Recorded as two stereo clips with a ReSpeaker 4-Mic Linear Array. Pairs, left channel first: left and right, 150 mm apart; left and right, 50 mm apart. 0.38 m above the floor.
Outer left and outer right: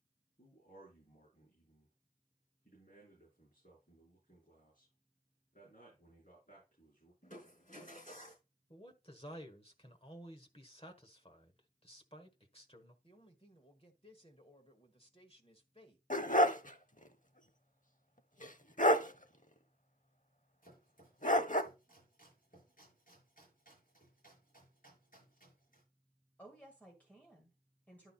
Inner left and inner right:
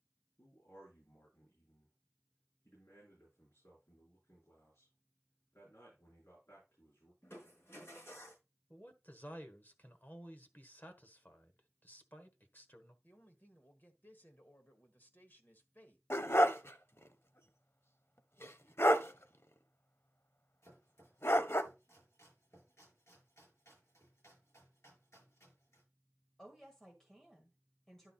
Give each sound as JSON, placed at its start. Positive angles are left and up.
{"t": 0.4, "sound": "a man speaking", "side_deg": 65, "distance_m": 5.5}
{"t": 7.2, "sound": "crushing", "side_deg": 60, "distance_m": 5.0}
{"t": 8.7, "sound": "a man speaking", "side_deg": 40, "distance_m": 1.2}
{"t": 13.0, "sound": "a man speaking", "side_deg": 40, "distance_m": 1.5}
{"t": 16.1, "sound": "a dog barking", "side_deg": 60, "distance_m": 0.7}
{"t": 20.6, "sound": "chopping", "side_deg": 65, "distance_m": 6.5}
{"t": 26.4, "sound": "a woman speaking", "side_deg": 10, "distance_m": 1.8}